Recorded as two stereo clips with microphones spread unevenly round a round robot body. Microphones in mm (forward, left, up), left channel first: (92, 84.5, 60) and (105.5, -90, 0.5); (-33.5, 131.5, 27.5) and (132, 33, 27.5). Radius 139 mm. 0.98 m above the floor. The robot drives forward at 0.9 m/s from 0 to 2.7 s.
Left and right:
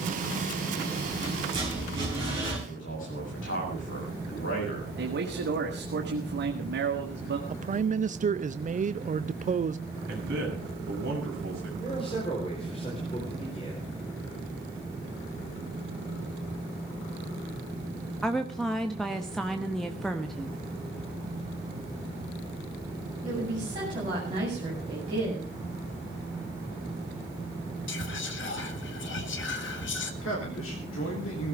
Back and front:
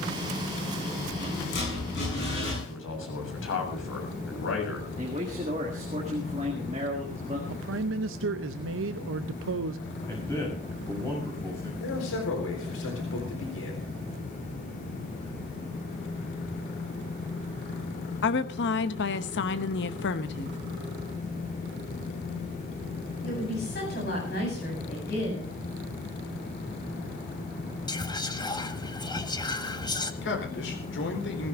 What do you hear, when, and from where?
1.0 s a rattle: 160° right, 8.5 m
2.6 s a man speaking: 140° left, 7 m
5.0 s a man speaking: 100° right, 1.6 m
7.5 s a man speaking: 45° right, 0.6 m
10.1 s a man speaking: 130° right, 7 m
11.8 s a man speaking: 165° left, 4 m
18.2 s a woman speaking: 170° right, 0.9 m
23.2 s a woman speaking: 155° right, 8.5 m
27.9 s whispering: 80° left, 1.8 m
30.2 s a man speaking: 135° left, 4 m